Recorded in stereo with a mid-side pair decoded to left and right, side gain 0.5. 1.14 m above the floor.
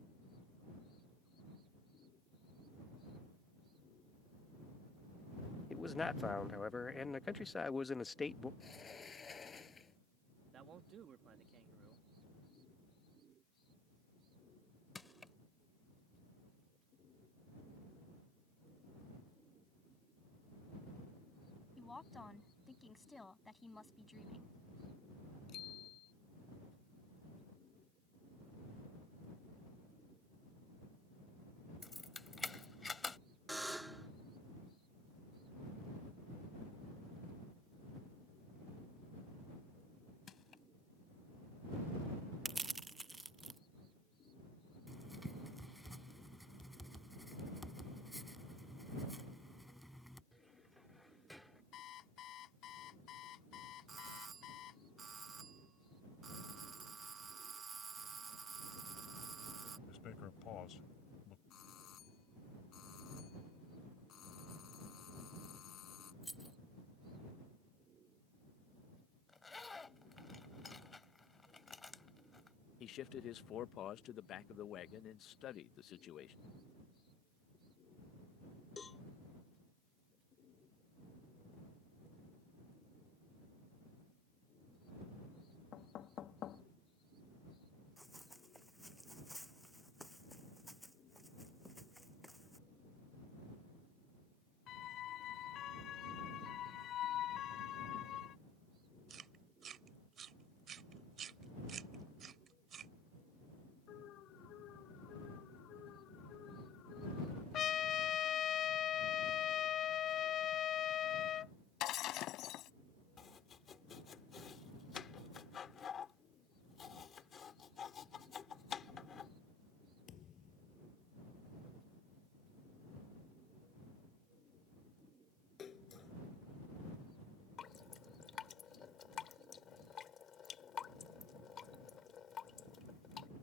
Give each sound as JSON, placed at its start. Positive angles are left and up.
{"t": 5.7, "sound": "a man speaking", "azimuth_deg": 20}
{"t": 8.6, "sound": "a sliding door", "azimuth_deg": 30}
{"t": 10.5, "sound": "a man speaking", "azimuth_deg": -55}
{"t": 14.9, "sound": "crushing", "azimuth_deg": 15}
{"t": 21.8, "sound": "a woman speaking", "azimuth_deg": 15}
{"t": 25.5, "sound": "a bicycle bell", "azimuth_deg": 60}
{"t": 31.8, "sound": "keys jangling", "azimuth_deg": 25}
{"t": 33.5, "sound": "a buzzer", "azimuth_deg": -10}
{"t": 40.3, "sound": "crushing", "azimuth_deg": 45}
{"t": 42.5, "sound": "crushing", "azimuth_deg": -25}
{"t": 44.9, "sound": "writing", "azimuth_deg": 0}
{"t": 50.3, "sound": "a cupboard door", "azimuth_deg": 5}
{"t": 51.7, "sound": "an alarm clock", "azimuth_deg": 65}
{"t": 53.9, "sound": "a doorbell", "azimuth_deg": -40}
{"t": 59.9, "sound": "a man speaking", "azimuth_deg": 65}
{"t": 61.5, "sound": "a doorbell", "azimuth_deg": 60}
{"t": 66.2, "sound": "keys jangling", "azimuth_deg": -15}
{"t": 69.3, "sound": "a zipper", "azimuth_deg": 20}
{"t": 72.8, "sound": "a man speaking", "azimuth_deg": 65}
{"t": 78.8, "sound": "a cowbell", "azimuth_deg": 30}
{"t": 85.7, "sound": "knocking", "azimuth_deg": 60}
{"t": 88.0, "sound": "running footsteps", "azimuth_deg": 0}
{"t": 94.7, "sound": "a siren", "azimuth_deg": 60}
{"t": 99.1, "sound": "chewing", "azimuth_deg": -55}
{"t": 103.9, "sound": "an alarm", "azimuth_deg": 70}
{"t": 107.5, "sound": "a trumpet", "azimuth_deg": 55}
{"t": 111.8, "sound": "breaking glass", "azimuth_deg": 70}
{"t": 113.2, "sound": "chopping", "azimuth_deg": 45}
{"t": 120.1, "sound": "a thud", "azimuth_deg": 55}
{"t": 125.6, "sound": "a splash", "azimuth_deg": 45}
{"t": 127.6, "sound": "dripping", "azimuth_deg": 45}